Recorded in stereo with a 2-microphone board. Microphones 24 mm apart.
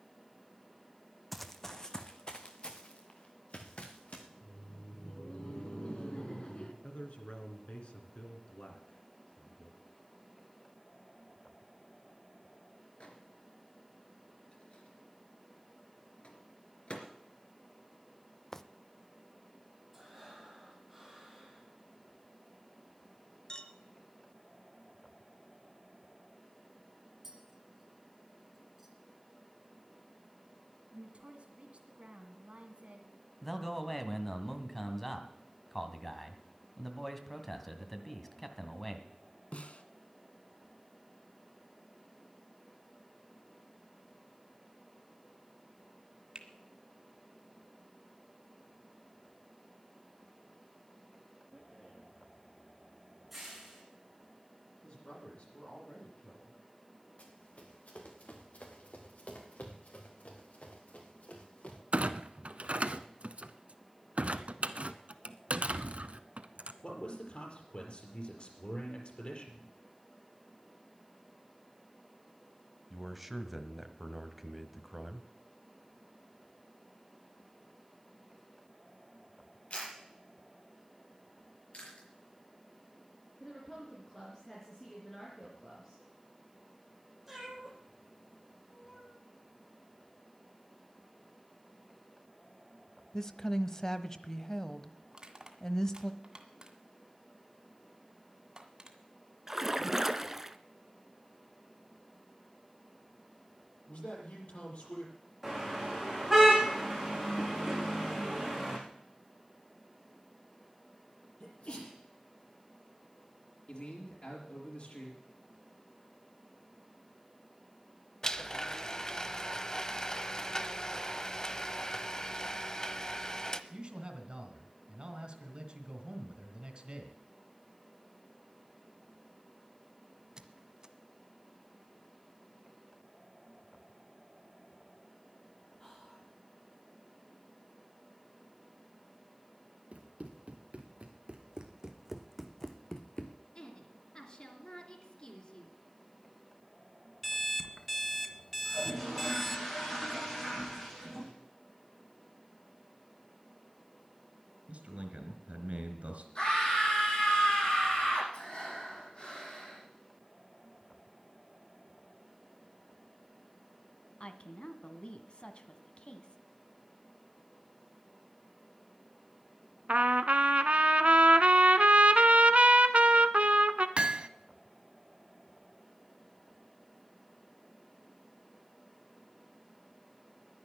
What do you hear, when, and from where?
1.3 s running footsteps: centre (ahead or behind), 0.8 m; by 4.2 s 60° left (ahead or behind), 3.5 m
4.3 s laughter: 45° left (ahead or behind), 2.5 m
6.8 s a man speaking: 65° left (ahead or behind), 2.5 m
13.0 s a microwave: 50° left (ahead or behind), 3 m
18.5 s footsteps: 15° left (ahead or behind), 0.6 m
19.9 s breathing: 5° right (ahead or behind), 7 m
23.5 s a clink: 30° left (ahead or behind), 1.1 m
27.2 s tapping: 5° right (ahead or behind), 9 m
30.9 s a woman speaking: 55° right (ahead or behind), 1.7 m
33.4 s a man speaking: 10° left (ahead or behind), 2 m
39.5 s a snare drum: 65° left (ahead or behind), 1.1 m
46.4 s a finger snap: 40° right (ahead or behind), 1.9 m
51.5 s a rattle: 5° right (ahead or behind), 9.5 m
54.8 s a woman speaking: 55° left (ahead or behind), 7 m
57.2 s running footsteps: 70° left (ahead or behind), 4 m; by 61.8 s 75° left (ahead or behind), 5 m
61.9 s a clunk: 65° right (ahead or behind), 0.8 m
66.8 s a man speaking: 55° left (ahead or behind), 4.5 m
72.9 s a man speaking: 5° right (ahead or behind), 1.3 m
79.7 s a camera shutter: 55° left (ahead or behind), 7.5 m
81.7 s chewing: 55° left (ahead or behind), 5 m
83.4 s a woman speaking: 15° left (ahead or behind), 3.5 m
87.3 s a cat meowing: 5° right (ahead or behind), 5.5 m
93.1 s a woman speaking: 25° left (ahead or behind), 1.0 m
95.1 s crushing: 35° right (ahead or behind), 1.9 m
99.5 s a splash: 15° right (ahead or behind), 0.7 m
103.9 s a man speaking: 70° left (ahead or behind), 7.5 m
105.4 s a car horn: 5° right (ahead or behind), 7 m
111.4 s a sneeze: 55° left (ahead or behind), 8 m
113.7 s a man speaking: 60° left (ahead or behind), 5.5 m
118.2 s a blender: 30° left (ahead or behind), 0.9 m
123.7 s a man speaking: 40° right (ahead or behind), 2.5 m
130.4 s a squeak: 30° right (ahead or behind), 0.9 m
135.8 s whispering: 25° left (ahead or behind), 7.5 m
139.9 s running footsteps: 75° right (ahead or behind), 2.5 m; by 143.3 s 40° left (ahead or behind), 1.6 m
143.6 s a woman speaking: 45° left (ahead or behind), 3.5 m
147.2 s an alarm clock: 5° left (ahead or behind), 1.4 m
148.7 s a toilet flushing: 10° left (ahead or behind), 7 m
154.7 s a man speaking: 65° right (ahead or behind), 3 m
156.3 s a scream: 40° left (ahead or behind), 9 m
158.3 s breathing: 45° left (ahead or behind), 7 m
164.2 s a woman speaking: 50° left (ahead or behind), 1.5 m
169.9 s a trumpet: 70° right (ahead or behind), 0.8 m
174.0 s hammering: 50° right (ahead or behind), 0.6 m